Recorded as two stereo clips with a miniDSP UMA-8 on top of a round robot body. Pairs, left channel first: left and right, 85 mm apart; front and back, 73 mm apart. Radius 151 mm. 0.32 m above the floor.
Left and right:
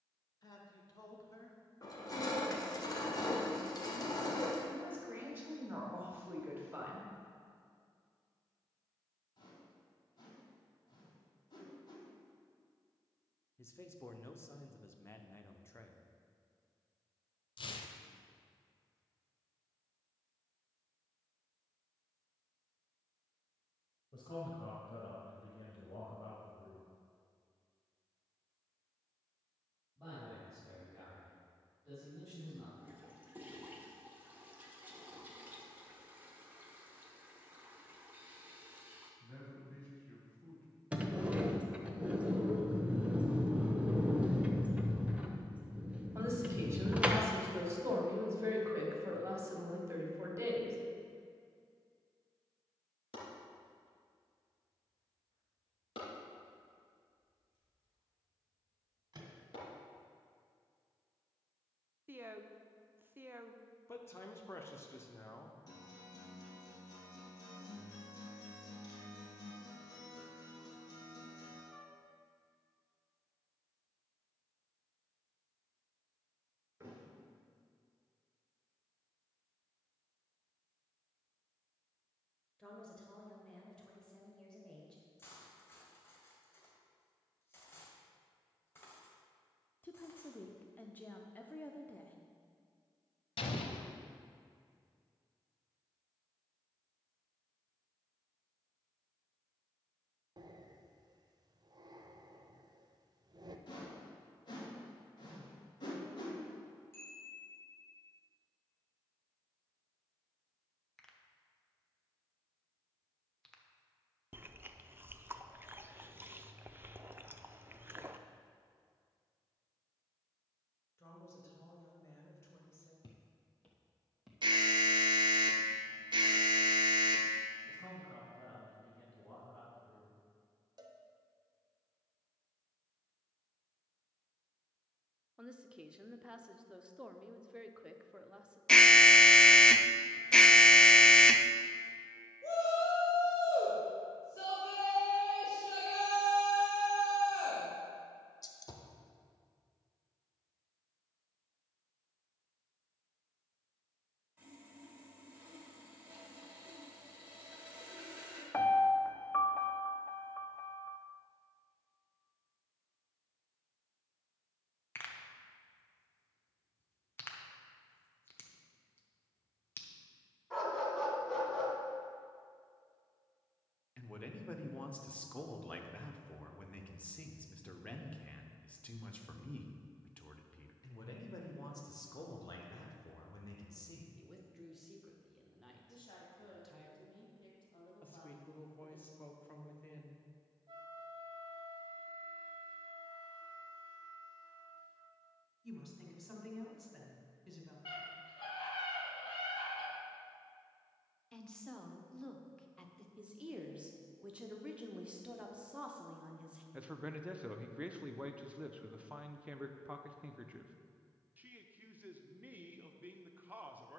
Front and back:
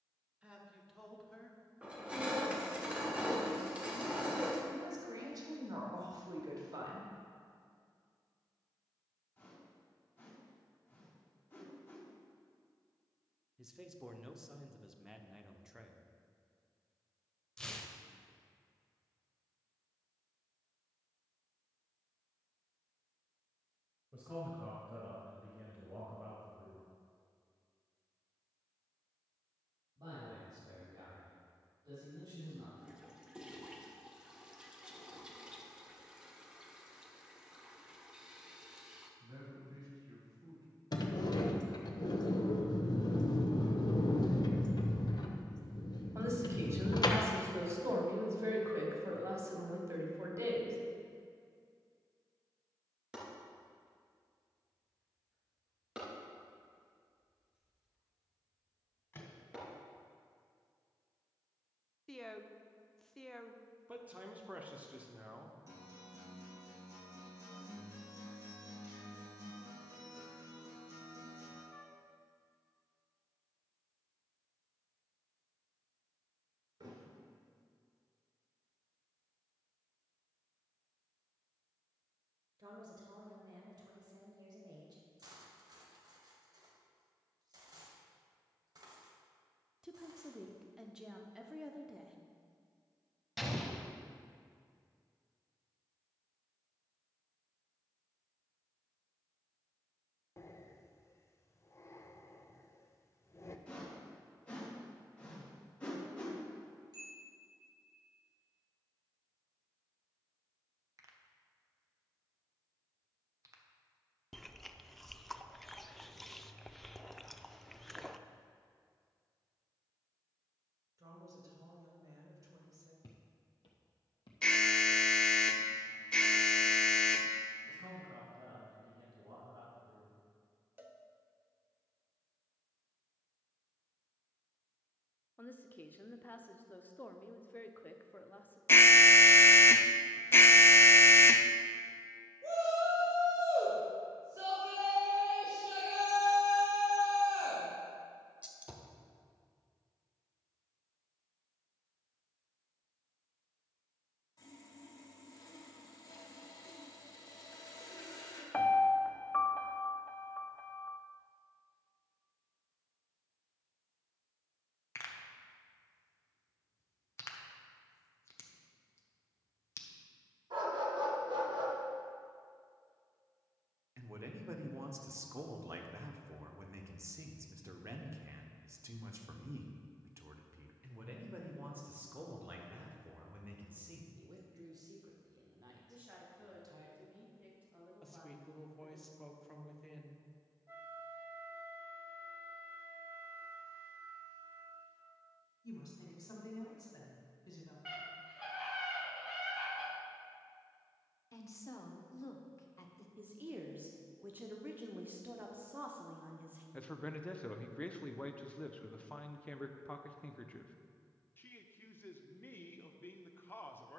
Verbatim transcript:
Have you told her? Well, Emma's grandchildren are awfully good fun. His face bore no signs of his mad night on the trail. The Skolnikov got up and began to walk about the group. By the way, Mister Beauregard, does he mention his mother? Never missed your food. On this occasion, the passage, though stormy, was very quick, for it lasted only thirty-four days. Theo, Theo. But time is precious just now. Don was a tall young man of twenty-seven years of age. Two pints a week and jam every other day. Don was a tall young man of twenty-seven. Raskolnikov got up and began to walk about the group. On this occasion, the passage, though stormy, was very quick, for it lasted... Woo! Soviet sugar! And what anybody wants to scold like that for when they can sing as Mister Wren can is too much for me, retorted Peter. And what anybody wants to scold like that for when they can sing... He withdrew secretly in the night. Wish I could. Tired to interdict a little... A sweet little voice spoke from within. You must think of something else, then, Isabel. And so, look at the, his ears, which had originally stood up saucily on his head. As for Benedetto, he gracefully wiped his lips with a fine cambric pocket handkerchief. She accuses me of being the cause of our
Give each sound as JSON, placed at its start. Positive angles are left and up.
{"t": 0.4, "sound": "a man speaking", "azimuth_deg": 110, "distance_m": 2.0}
{"t": 1.8, "sound": "crushing", "azimuth_deg": 110, "distance_m": 1.8}
{"t": 4.7, "sound": "a woman speaking", "azimuth_deg": -155, "distance_m": 2.5}
{"t": 9.4, "sound": "a whoosh", "azimuth_deg": 65, "distance_m": 3.0}
{"t": 13.6, "sound": "a man speaking", "azimuth_deg": 105, "distance_m": 1.0}
{"t": 17.6, "sound": "tearing paper", "azimuth_deg": 80, "distance_m": 0.8}
{"t": 24.1, "sound": "a man speaking", "azimuth_deg": 110, "distance_m": 1.9}
{"t": 30.0, "sound": "a man speaking", "azimuth_deg": 180, "distance_m": 4.0}
{"t": 32.8, "sound": "a toilet flushing", "azimuth_deg": -120, "distance_m": 1.6}
{"t": 39.2, "sound": "a man speaking", "azimuth_deg": 160, "distance_m": 3.5}
{"t": 40.9, "sound": "a sliding door", "azimuth_deg": -15, "distance_m": 1.0}
{"t": 46.1, "sound": "a woman speaking", "azimuth_deg": -140, "distance_m": 2.5}
{"t": 53.1, "sound": "chopping", "azimuth_deg": 100, "distance_m": 2.5}
{"t": 59.1, "sound": "a microwave", "azimuth_deg": -55, "distance_m": 1.7}
{"t": 62.1, "sound": "a woman speaking", "azimuth_deg": -75, "distance_m": 0.9}
{"t": 63.9, "sound": "a man speaking", "azimuth_deg": 125, "distance_m": 1.1}
{"t": 65.7, "sound": "a guitar", "azimuth_deg": 135, "distance_m": 3.5}
{"t": 71.7, "sound": "a flute", "azimuth_deg": 10, "distance_m": 1.3}
{"t": 76.8, "sound": "a thud", "azimuth_deg": -155, "distance_m": 2.0}
{"t": 82.6, "sound": "a woman speaking", "azimuth_deg": 170, "distance_m": 1.6}
{"t": 85.2, "sound": "cutlery clinking", "azimuth_deg": 150, "distance_m": 1.7}
{"t": 89.8, "sound": "a woman speaking", "azimuth_deg": 110, "distance_m": 0.9}
{"t": 93.4, "sound": "an explosion", "azimuth_deg": 90, "distance_m": 0.7}
{"t": 100.4, "sound": "breathing", "azimuth_deg": -50, "distance_m": 0.7}
{"t": 103.7, "sound": "a whoosh", "azimuth_deg": 70, "distance_m": 3.0}
{"t": 106.9, "sound": "a chime", "azimuth_deg": 150, "distance_m": 2.5}
{"t": 111.0, "sound": "a pop", "azimuth_deg": 170, "distance_m": 1.3}
{"t": 114.3, "sound": "chewing", "azimuth_deg": -85, "distance_m": 0.7}
{"t": 121.0, "sound": "a woman speaking", "azimuth_deg": 145, "distance_m": 2.5}
{"t": 123.0, "sound": "footsteps", "azimuth_deg": 50, "distance_m": 0.8}
{"t": 124.4, "sound": "an alarm", "azimuth_deg": -75, "distance_m": 1.2}
{"t": 127.7, "sound": "a man speaking", "azimuth_deg": 165, "distance_m": 3.5}
{"t": 130.8, "sound": "a cowbell", "azimuth_deg": -120, "distance_m": 1.0}
{"t": 135.4, "sound": "a woman speaking", "azimuth_deg": -25, "distance_m": 0.9}
{"t": 138.7, "sound": "an alarm", "azimuth_deg": 20, "distance_m": 0.7}
{"t": 142.4, "sound": "a shout", "azimuth_deg": 135, "distance_m": 2.5}
{"t": 148.4, "sound": "a gunshot", "azimuth_deg": 110, "distance_m": 1.1}
{"t": 154.4, "sound": "sawing", "azimuth_deg": -20, "distance_m": 2.0}
{"t": 158.5, "sound": "a piano", "azimuth_deg": 50, "distance_m": 0.7}
{"t": 164.9, "sound": "a pop", "azimuth_deg": 35, "distance_m": 1.3}
{"t": 170.5, "sound": "a dog barking", "azimuth_deg": 175, "distance_m": 1.8}
{"t": 174.0, "sound": "a man speaking", "azimuth_deg": 155, "distance_m": 1.2}
{"t": 180.8, "sound": "a man speaking", "azimuth_deg": 120, "distance_m": 1.4}
{"t": 184.2, "sound": "a man speaking", "azimuth_deg": -175, "distance_m": 1.4}
{"t": 185.9, "sound": "a woman speaking", "azimuth_deg": 110, "distance_m": 2.5}
{"t": 188.0, "sound": "a woman speaking", "azimuth_deg": 80, "distance_m": 1.5}
{"t": 190.7, "sound": "a flute", "azimuth_deg": -120, "distance_m": 1.2}
{"t": 195.6, "sound": "a woman speaking", "azimuth_deg": 0, "distance_m": 2.5}
{"t": 197.8, "sound": "a scream", "azimuth_deg": 100, "distance_m": 3.0}
{"t": 201.3, "sound": "a woman speaking", "azimuth_deg": 15, "distance_m": 1.3}
{"t": 203.2, "sound": "a woman speaking", "azimuth_deg": -150, "distance_m": 1.3}
{"t": 206.7, "sound": "a man speaking", "azimuth_deg": -40, "distance_m": 0.8}
{"t": 211.4, "sound": "a man speaking", "azimuth_deg": -35, "distance_m": 1.0}